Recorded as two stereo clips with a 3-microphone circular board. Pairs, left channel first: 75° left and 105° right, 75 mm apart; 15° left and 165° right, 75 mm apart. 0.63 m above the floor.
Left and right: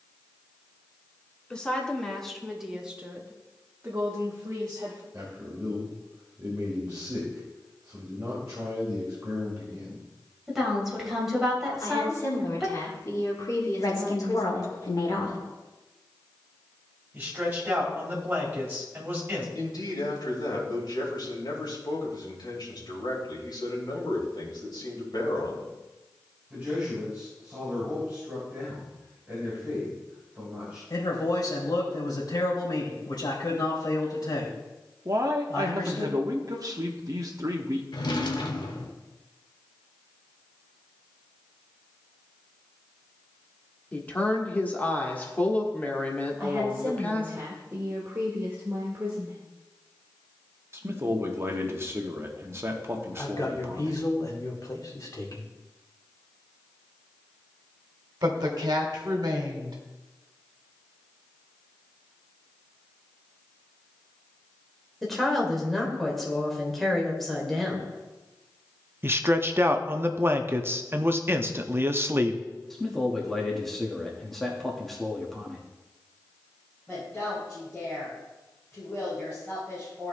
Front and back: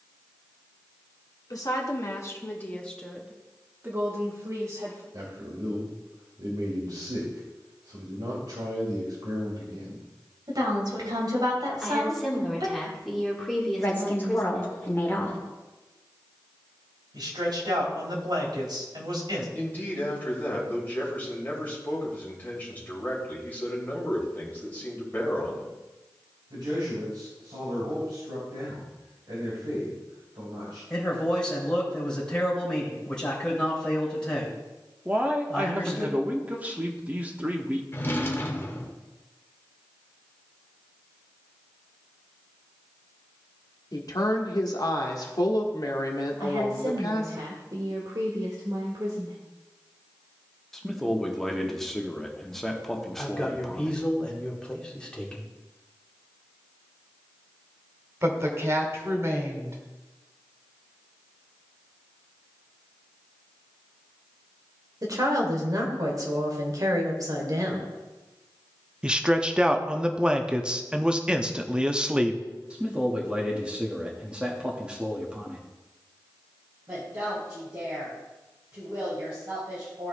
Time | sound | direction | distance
1.5 | a woman speaking | straight ahead | 1.6 m
5.1 | a man speaking | 170° right | 2 m
10.5 | a woman speaking | 170° left | 3 m
11.8 | a woman speaking | 105° left | 2 m
13.8 | a woman speaking | 75° left | 2 m
17.1 | a man speaking | 170° right | 2.5 m
19.6 | a man speaking | 80° left | 2.5 m
26.5 | a man speaking | 175° right | 4.5 m
30.9 | a man speaking | 95° left | 3 m
35.0 | a man speaking | 100° right | 0.9 m
37.9 | a drawer | 75° left | 1.0 m
43.9 | a woman speaking | 10° left | 1.4 m
46.4 | a woman speaking | 155° right | 1.4 m
50.7 | a man speaking | 70° right | 1.1 m
53.2 | a man speaking | 90° left | 1.8 m
58.2 | a woman speaking | 115° right | 1.5 m
65.0 | a woman speaking | 165° left | 1.8 m
69.0 | a man speaking | 100° right | 0.6 m
72.7 | a man speaking | 155° left | 1.2 m
76.9 | a woman speaking | 155° left | 4 m